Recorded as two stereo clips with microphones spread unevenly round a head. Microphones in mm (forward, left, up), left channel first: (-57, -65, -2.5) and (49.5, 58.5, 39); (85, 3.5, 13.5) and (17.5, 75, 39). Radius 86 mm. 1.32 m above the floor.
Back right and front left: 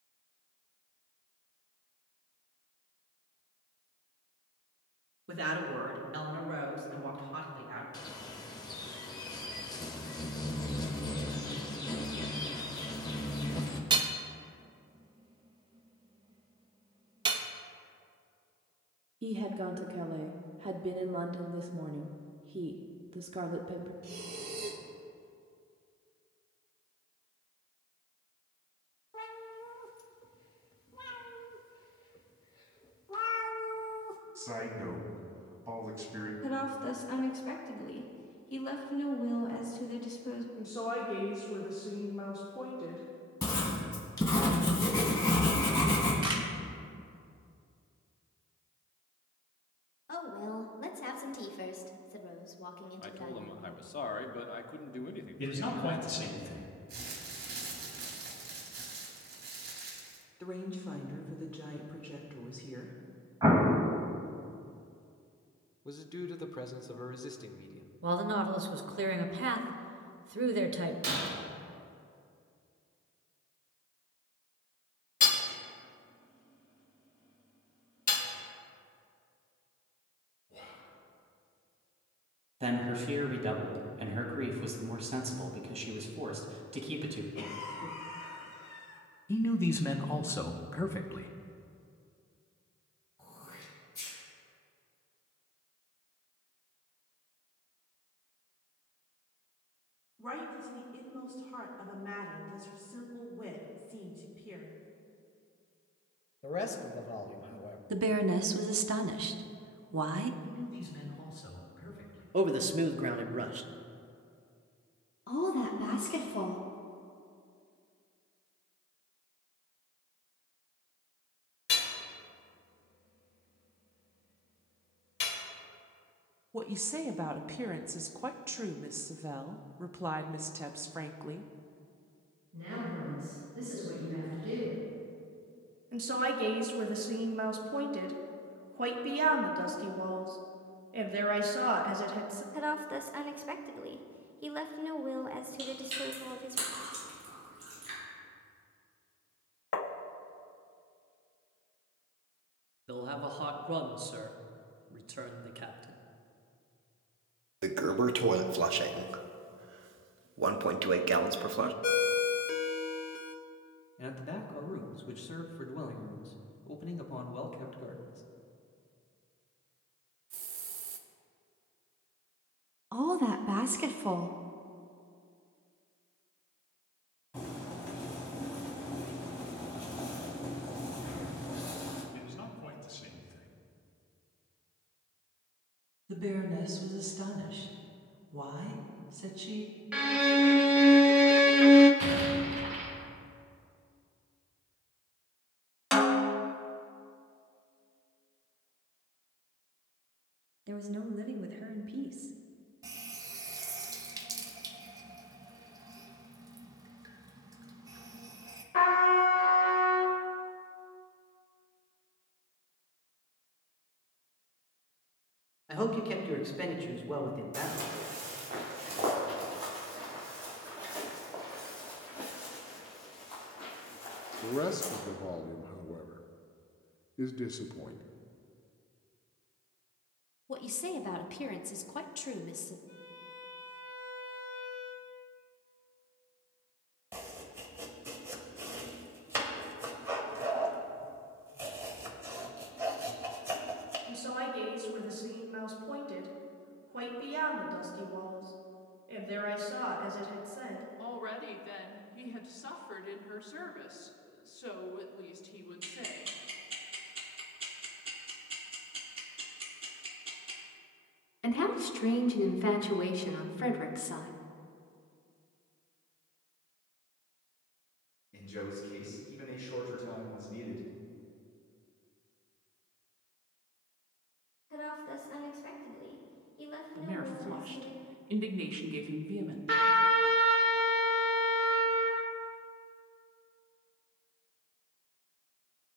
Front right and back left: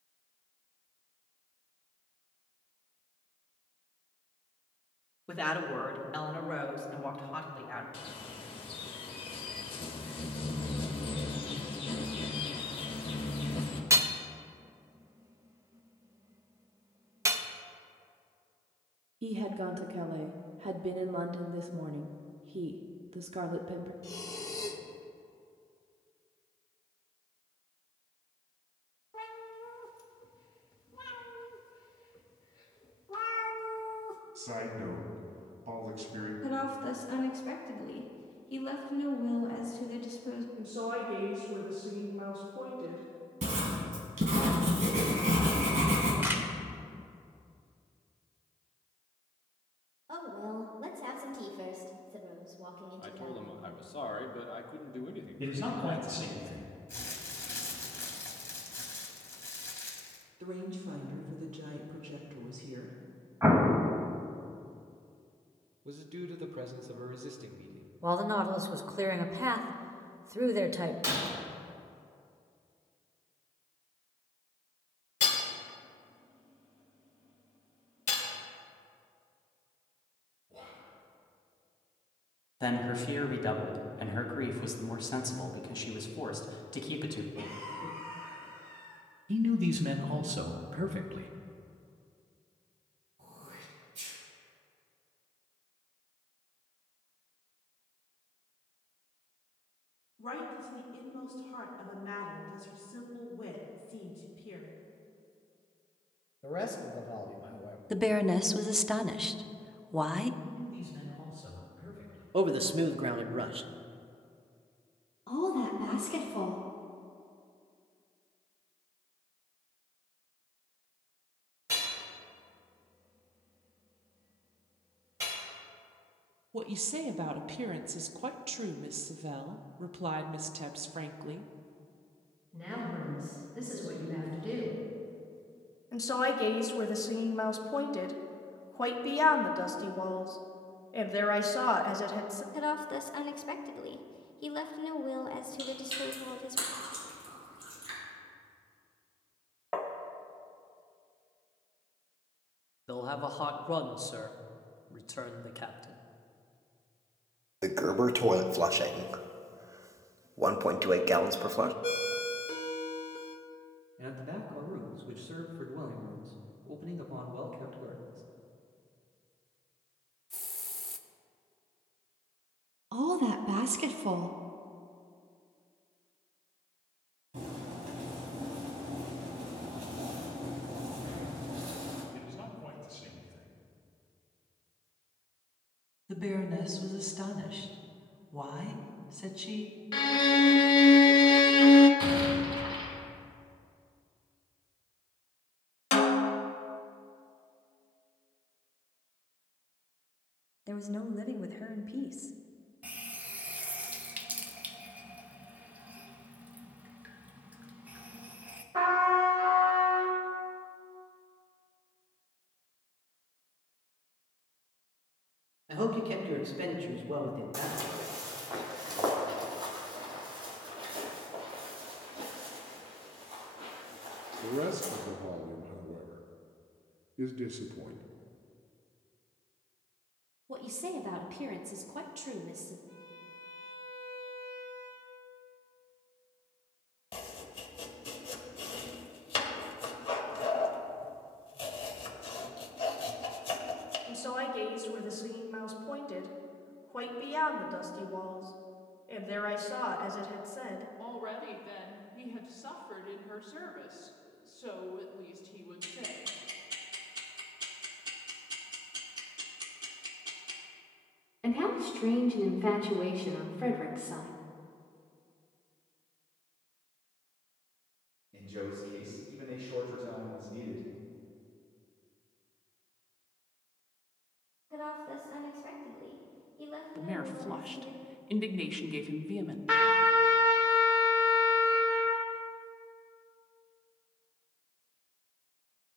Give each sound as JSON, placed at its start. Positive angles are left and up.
{"t": 5.3, "sound": "a woman speaking", "azimuth_deg": 35, "distance_m": 1.4}
{"t": 7.9, "sound": "a bird", "azimuth_deg": -70, "distance_m": 1.1}
{"t": 13.9, "sound": "hammering", "azimuth_deg": 95, "distance_m": 0.7}
{"t": 19.2, "sound": "a woman speaking", "azimuth_deg": 110, "distance_m": 0.6}
{"t": 24.0, "sound": "breathing", "azimuth_deg": 10, "distance_m": 1.3}
{"t": 29.1, "sound": "a cat meowing", "azimuth_deg": -65, "distance_m": 1.0}
{"t": 34.4, "sound": "a man speaking", "azimuth_deg": 125, "distance_m": 2.5}
{"t": 36.4, "sound": "a woman speaking", "azimuth_deg": -85, "distance_m": 2.5}
{"t": 40.6, "sound": "a woman speaking", "azimuth_deg": 155, "distance_m": 1.4}
{"t": 43.4, "sound": "writing", "azimuth_deg": 165, "distance_m": 2.5}
{"t": 46.2, "sound": "a camera shutter", "azimuth_deg": 85, "distance_m": 1.3}
{"t": 50.1, "sound": "a woman speaking", "azimuth_deg": -165, "distance_m": 1.2}
{"t": 53.0, "sound": "a man speaking", "azimuth_deg": -90, "distance_m": 0.8}
{"t": 55.4, "sound": "a man speaking", "azimuth_deg": -150, "distance_m": 2.5}
{"t": 56.9, "sound": "crumpling", "azimuth_deg": 15, "distance_m": 2.5}
{"t": 60.4, "sound": "a woman speaking", "azimuth_deg": 150, "distance_m": 1.1}
{"t": 63.4, "sound": "an explosion", "azimuth_deg": 95, "distance_m": 1.5}
{"t": 65.8, "sound": "a man speaking", "azimuth_deg": 170, "distance_m": 0.8}
{"t": 68.0, "sound": "a man speaking", "azimuth_deg": 65, "distance_m": 0.9}
{"t": 71.0, "sound": "breaking glass", "azimuth_deg": 75, "distance_m": 3.0}
{"t": 75.2, "sound": "hammering", "azimuth_deg": -85, "distance_m": 2.5}
{"t": 80.5, "sound": "whispering", "azimuth_deg": -165, "distance_m": 2.0}
{"t": 82.6, "sound": "a man speaking", "azimuth_deg": -10, "distance_m": 1.8}
{"t": 87.3, "sound": "a cough", "azimuth_deg": -155, "distance_m": 1.3}
{"t": 89.3, "sound": "a man speaking", "azimuth_deg": 150, "distance_m": 0.8}
{"t": 93.2, "sound": "throat clearing", "azimuth_deg": 155, "distance_m": 4.0}
{"t": 100.2, "sound": "a woman speaking", "azimuth_deg": -40, "distance_m": 2.0}
{"t": 106.4, "sound": "a man speaking", "azimuth_deg": -95, "distance_m": 1.2}
{"t": 107.9, "sound": "a woman speaking", "azimuth_deg": 45, "distance_m": 0.7}
{"t": 110.4, "sound": "a man speaking", "azimuth_deg": -150, "distance_m": 4.5}
{"t": 112.3, "sound": "a man speaking", "azimuth_deg": 100, "distance_m": 0.7}
{"t": 115.3, "sound": "a woman speaking", "azimuth_deg": -95, "distance_m": 0.9}
{"t": 121.7, "sound": "hammering", "azimuth_deg": -155, "distance_m": 2.0}
{"t": 126.5, "sound": "a woman speaking", "azimuth_deg": 120, "distance_m": 0.6}
{"t": 132.5, "sound": "a woman speaking", "azimuth_deg": 50, "distance_m": 4.5}
{"t": 135.9, "sound": "a woman speaking", "azimuth_deg": 15, "distance_m": 1.3}
{"t": 142.5, "sound": "a woman speaking", "azimuth_deg": -40, "distance_m": 0.8}
{"t": 145.6, "sound": "chewing", "azimuth_deg": 100, "distance_m": 4.0}
{"t": 149.7, "sound": "tapping", "azimuth_deg": -140, "distance_m": 0.8}
{"t": 152.9, "sound": "a man speaking", "azimuth_deg": 15, "distance_m": 0.8}
{"t": 157.6, "sound": "a toilet flushing", "azimuth_deg": 70, "distance_m": 0.5}
{"t": 161.8, "sound": "a ringtone", "azimuth_deg": -95, "distance_m": 0.6}
{"t": 164.0, "sound": "a man speaking", "azimuth_deg": 175, "distance_m": 1.0}
{"t": 170.3, "sound": "a hiss", "azimuth_deg": 35, "distance_m": 0.9}
{"t": 172.9, "sound": "a woman speaking", "azimuth_deg": 125, "distance_m": 0.5}
{"t": 177.3, "sound": "boiling", "azimuth_deg": 150, "distance_m": 3.0}
{"t": 182.1, "sound": "a man speaking", "azimuth_deg": -125, "distance_m": 2.0}
{"t": 186.1, "sound": "a woman speaking", "azimuth_deg": 45, "distance_m": 2.5}
{"t": 189.9, "sound": "a violin", "azimuth_deg": -10, "distance_m": 0.6}
{"t": 192.0, "sound": "an explosion", "azimuth_deg": 95, "distance_m": 2.0}
{"t": 195.9, "sound": "a snare drum", "azimuth_deg": -35, "distance_m": 1.2}
{"t": 200.7, "sound": "a woman speaking", "azimuth_deg": 15, "distance_m": 0.9}
{"t": 202.8, "sound": "a running tap", "azimuth_deg": 85, "distance_m": 0.6}
{"t": 208.7, "sound": "a trumpet", "azimuth_deg": -160, "distance_m": 1.4}
{"t": 215.7, "sound": "a man speaking", "azimuth_deg": 145, "distance_m": 1.5}
{"t": 217.5, "sound": "footsteps", "azimuth_deg": 85, "distance_m": 4.0}
{"t": 224.4, "sound": "a man speaking", "azimuth_deg": 165, "distance_m": 0.6}
{"t": 230.5, "sound": "a woman speaking", "azimuth_deg": 180, "distance_m": 0.8}
{"t": 232.9, "sound": "a violin", "azimuth_deg": -120, "distance_m": 3.0}
{"t": 237.1, "sound": "chopping", "azimuth_deg": -35, "distance_m": 1.3}
{"t": 244.1, "sound": "a woman speaking", "azimuth_deg": 20, "distance_m": 2.5}
{"t": 251.0, "sound": "a woman speaking", "azimuth_deg": -110, "distance_m": 1.3}
{"t": 255.8, "sound": "ticking", "azimuth_deg": 100, "distance_m": 1.6}
{"t": 261.4, "sound": "a woman speaking", "azimuth_deg": -130, "distance_m": 1.2}
{"t": 268.3, "sound": "a man speaking", "azimuth_deg": -170, "distance_m": 4.0}
{"t": 274.7, "sound": "a woman speaking", "azimuth_deg": -155, "distance_m": 1.4}
{"t": 276.9, "sound": "a woman speaking", "azimuth_deg": 45, "distance_m": 1.2}
{"t": 279.7, "sound": "a trumpet", "azimuth_deg": 60, "distance_m": 2.0}